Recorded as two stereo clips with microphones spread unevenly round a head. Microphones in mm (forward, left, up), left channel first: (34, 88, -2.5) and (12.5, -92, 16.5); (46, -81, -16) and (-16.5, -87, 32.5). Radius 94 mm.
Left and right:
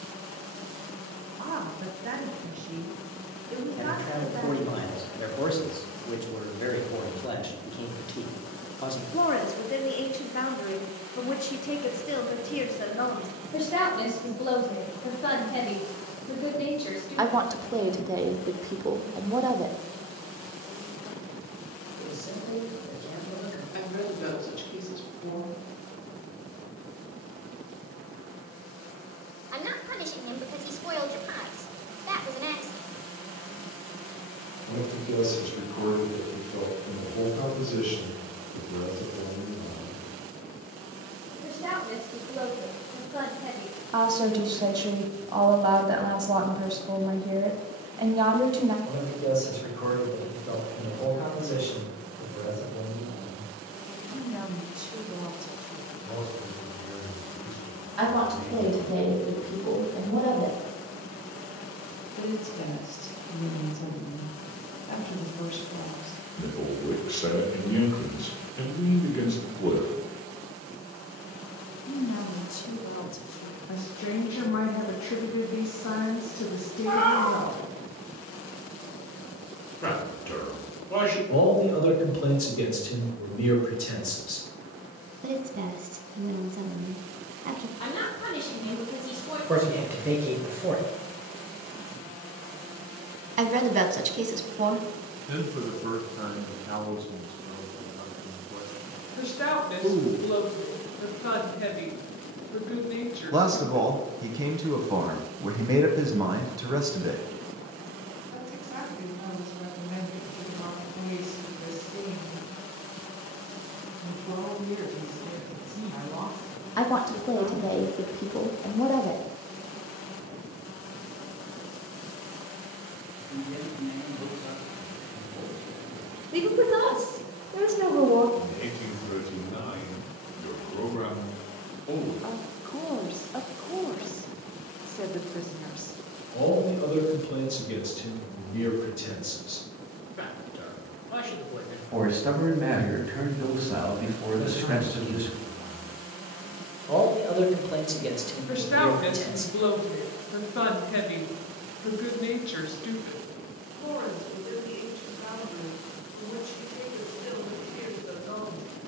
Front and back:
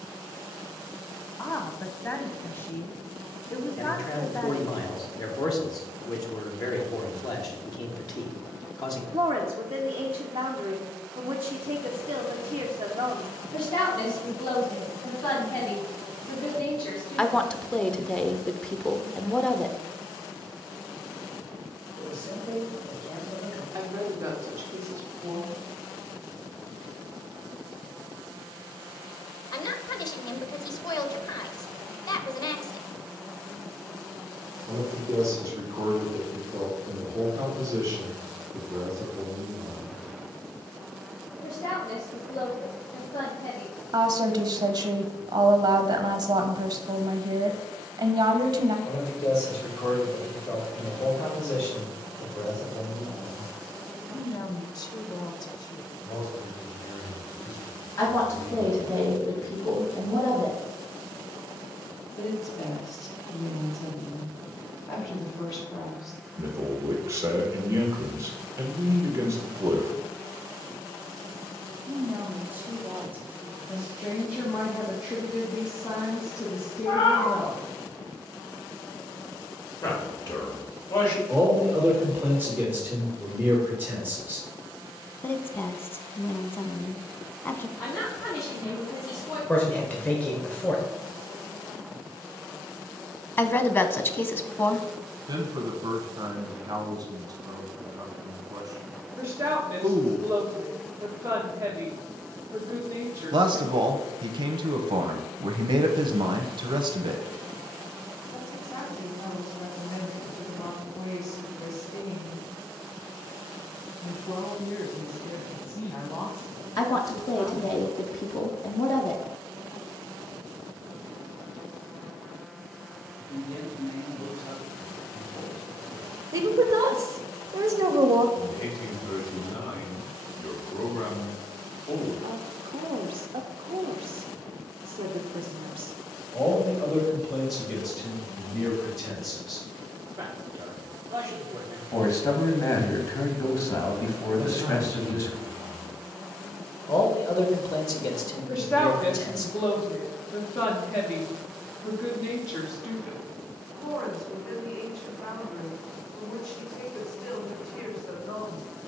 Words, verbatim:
Ah, but that is fishy. It was And they not so traveled bad. forty miles, and their horses, which were very poor in flesh, became fatigued, causing Florence within the ancient boundary, from which she taketh still her tears that moan. Her stoutness was bloated, her sun heavy, her good nature I stupid. want to play today with people, and what of it? It was simply the camp of a couple. I've read about such cases before. I'm not punishing him because he spoiled your pies. That was an accident. One of the guests has recorded that he felt in the whole composition the breath of only wine. Her stoutness was bloated, her sun heavy. Ah, certes, said she, all aloud that Lancelot and Percival might hear it, and yonder two knights. One of the guests has recorded that he felt in the whole composition the breath of only wine. Come now, me two worlds of feeling. I want to play today with people, and what of it? But it's best, remains only, after the first frost. Nickelwick sat in the entrance and leaned against the cliff. Come now, me two worlds of feeling. A stranger might have attributed these signs to the state of the world. Raptor, why should all the other complaints against him were mere pretenses? But it's best, he went on sullenly. After I'm not punishing him because he spoiled. Forcing him to vacate the fort. I've read about such cases before. Then for the first time the callousness of the Duncan question. Her stoutness Ooh. was bloated, her thud heavy, her good nature. Last of all, he came to a farm, where he made up his mind to rest a bit. That's exactly what I was recommending to the Marquis d'Estaing. In twelve years he stayed at Casino. I lost him. I want to play today with people, and what of it? The young man looks up and holds her hand. Leave it with us. There is no reward. In eighteen thirty-nine, your program over. Of course, of course, said the prisoners. All the other complaints against him were mere pretenses. Factor, why should women... Or a stubborn matter turn docile before the stress of this... All the other complaints against him were mere pretenses. Her stoutness was bloated, her thud heavy, her good nature stupid. Florence within the ancient boundary, from which she taketh still her tears that moan.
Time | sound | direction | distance
1.4 | a woman speaking | 45° right | 0.7 m
3.8 | a man speaking | 20° left | 1.1 m
9.1 | a woman speaking | 135° left | 0.8 m
13.5 | a woman speaking | 20° left | 2.5 m
17.2 | a woman speaking | 25° right | 0.6 m
21.9 | a man speaking | 10° left | 2.5 m
23.7 | a woman speaking | 135° left | 1.5 m
29.5 | a woman speaking | 25° right | 0.9 m
34.7 | a man speaking | 135° left | 1.9 m
41.4 | a woman speaking | 20° right | 2.5 m
43.9 | a woman speaking | 170° right | 0.8 m
48.9 | a man speaking | 10° left | 3 m
54.1 | a woman speaking | 15° right | 1.0 m
56.0 | a man speaking | straight ahead | 2.5 m
58.0 | a woman speaking | 5° right | 3 m
62.2 | a woman speaking | 35° left | 1.5 m
66.4 | a man speaking | 155° left | 1.0 m
71.9 | a woman speaking | 110° left | 0.8 m
73.7 | a woman speaking | 75° left | 0.9 m
76.8 | a cat meowing | 5° right | 2.5 m
79.8 | a man speaking | 5° left | 2.5 m
81.3 | a man speaking | 100° left | 2 m
85.2 | a woman speaking | 50° right | 0.8 m
87.8 | a woman speaking | 20° left | 1.1 m
89.5 | a man speaking | 15° right | 0.9 m
93.4 | a woman speaking | 45° right | 0.8 m
95.3 | a man speaking | 165° right | 1.0 m
99.2 | a woman speaking | 120° left | 1.3 m
103.3 | a man speaking | 170° right | 0.8 m
108.3 | a woman speaking | 10° right | 3 m
114.0 | a man speaking | 25° right | 1.3 m
116.8 | a woman speaking | 10° left | 0.5 m
123.2 | a man speaking | 10° right | 2.5 m
126.3 | a woman speaking | 155° right | 0.6 m
128.4 | a man speaking | 30° left | 1.3 m
132.2 | a woman speaking | 160° left | 0.7 m
136.3 | a man speaking | 55° left | 2 m
140.2 | a man speaking | 125° left | 1.1 m
141.9 | a man speaking | 15° right | 1.6 m
144.4 | a man speaking | 110° left | 1.5 m
146.9 | a man speaking | 5° right | 1.3 m
148.5 | a woman speaking | 60° left | 1.1 m
153.8 | a woman speaking | 40° left | 2.5 m